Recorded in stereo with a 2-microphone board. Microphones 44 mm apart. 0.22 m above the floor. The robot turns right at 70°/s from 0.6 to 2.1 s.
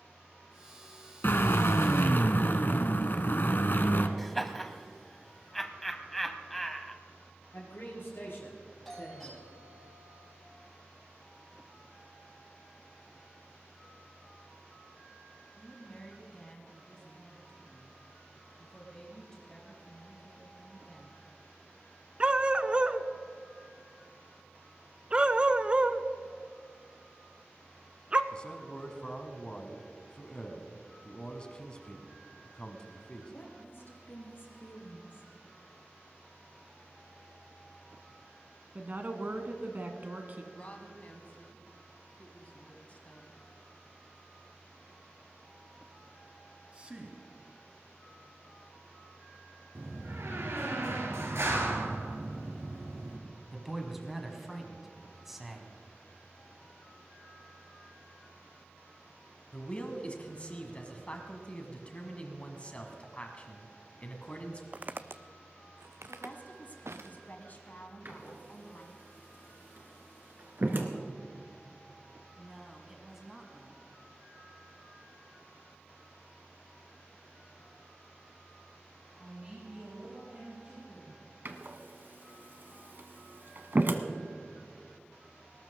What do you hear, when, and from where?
1.2 s a drill: 60° left, 1.1 m; by 4.1 s 120° left, 1.1 m
4.2 s laughter: 5° left (ahead or behind), 1.2 m
7.5 s a man speaking: 60° left (ahead or behind), 4.5 m
8.8 s a doorbell: 10° left (ahead or behind), 5.5 m
15.6 s a woman speaking: 15° left (ahead or behind), 1.9 m
22.2 s a dog barking: 25° right (ahead or behind), 0.6 m
28.3 s a man speaking: 20° left (ahead or behind), 1.7 m
33.3 s a woman speaking: 55° left (ahead or behind), 3.5 m
38.8 s a woman speaking: 40° right (ahead or behind), 1.6 m
40.5 s a woman speaking: 35° left (ahead or behind), 1.6 m
46.7 s a man speaking: 30° right (ahead or behind), 1.8 m
49.8 s a door slam: 75° right (ahead or behind), 2.5 m
53.5 s a man speaking: 5° right (ahead or behind), 2 m
59.5 s a man speaking: 30° left (ahead or behind), 1.6 m
64.7 s footsteps: 35° right (ahead or behind), 0.7 m; by 67.1 s 75° right (ahead or behind), 1.5 m
66.1 s a woman speaking: 40° left (ahead or behind), 2 m
68.0 s a door slam: 50° right (ahead or behind), 2 m
72.4 s a woman speaking: 10° right (ahead or behind), 1.5 m
79.2 s a man speaking: 25° right (ahead or behind), 6.5 m
81.5 s a door slam: 50° right (ahead or behind), 1.1 m